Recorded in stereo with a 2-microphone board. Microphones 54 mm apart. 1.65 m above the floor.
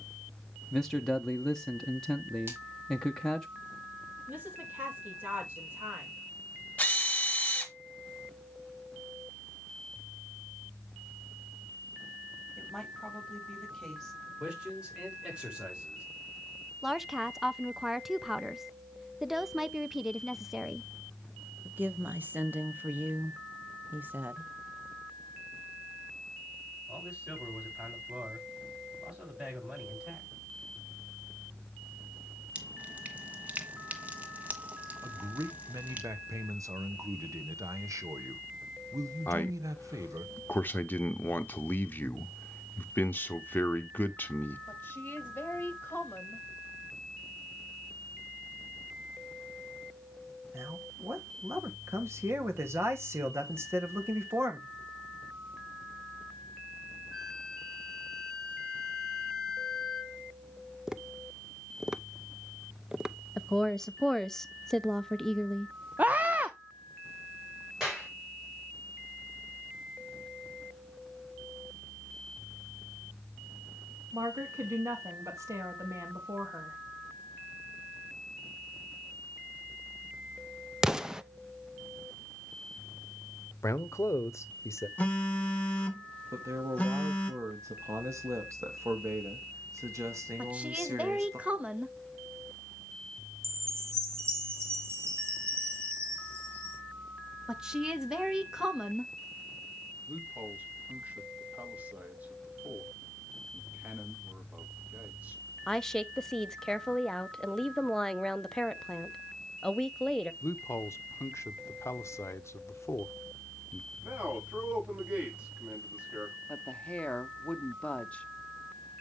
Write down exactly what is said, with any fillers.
Mister Dudley listened intently and could catch... Missus McCaskey dodged in time. It might probably be the case. Questions and exercises. Large cats often require two powders. The dose might be repeated if necessary. Forgive my sending for you, he said. All this silver was upon the floor, also the bag of money intact. A great many back payments are included in it, I assure you. Will you do I, me that favor? Of course I didn't want to leave you. You've been so very good to me. But she is very common. Now, what lover comes here with his eyes sealed up instead of looking before him? Of course, of course, said Lawford eagerly. Ah! Margaret could do nothing but stare at the man before her. Brown clothes, he said. But there were wild words upon his lips that forbade it, suggesting but only serious... But she is very th- common. But she is very common. Loopholes punctured the palisades of the fort, and cannon were above the gates. I shake the seeds carefully out and leave them lying round the parent plant. A week later... Loopholes punctured the palisades of the fort. Now, throw open the gates, commanded the Scarecrow. But the hare wouldn't budge.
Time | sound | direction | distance
0.7 | a man speaking | 10° left (ahead or behind) | 0.8 m
2.5 | a splash | 40° right (ahead or behind) | 4 m
4.3 | a woman speaking | 30° right (ahead or behind) | 5.5 m
6.8 | a drill | 25° left (ahead or behind) | 1.4 m
12.6 | a woman speaking | 5° left (ahead or behind) | 4.5 m
14.4 | a man speaking | 15° right (ahead or behind) | 6 m
16.8 | a woman speaking | 5° right (ahead or behind) | 0.5 m
21.6 | a woman speaking | 35° right (ahead or behind) | 1.0 m
26.9 | a man speaking | 20° right (ahead or behind) | 7.5 m
32.5 | dripping | 30° right (ahead or behind) | 1.4 m
35.0 | a man speaking | 80° right | 1.0 m
39.3 | a man speaking | 30° left (ahead or behind) | 0.8 m
44.7 | a woman speaking | 30° left (ahead or behind) | 1.2 m
50.5 | a man speaking | 55° right (ahead or behind) | 2 m
57.1 | a flute | centre (ahead or behind) | 4 m
60.9 | tapping | 15° right (ahead or behind) | 0.5 m
63.4 | a woman speaking | 5° left (ahead or behind) | 0.6 m
66.0 | a scream | 30° right (ahead or behind) | 0.6 m
67.8 | a clap | 10° right (ahead or behind) | 6 m
74.1 | a woman speaking | 65° right (ahead or behind) | 3.5 m
80.8 | an explosion | 10° right (ahead or behind) | 0.6 m
83.6 | a man speaking | 60° left (ahead or behind) | 0.8 m
85.0 | a phone buzzing | 25° left (ahead or behind) | 1.3 m
86.3 | a man speaking | 65° right (ahead or behind) | 2 m
90.4 | a woman speaking | 25° right (ahead or behind) | 1.0 m
93.4 | a chime | 50° right (ahead or behind) | 2.5 m
97.5 | a woman speaking | 10° right (ahead or behind) | 1.6 m
100.1 | a man speaking | 30° right (ahead or behind) | 2.5 m
105.7 | a woman speaking | 10° left (ahead or behind) | 0.8 m
110.4 | a man speaking | 55° left (ahead or behind) | 0.7 m
114.0 | a man speaking | 20° right (ahead or behind) | 5 m
116.5 | a woman speaking | 20° left (ahead or behind) | 0.8 m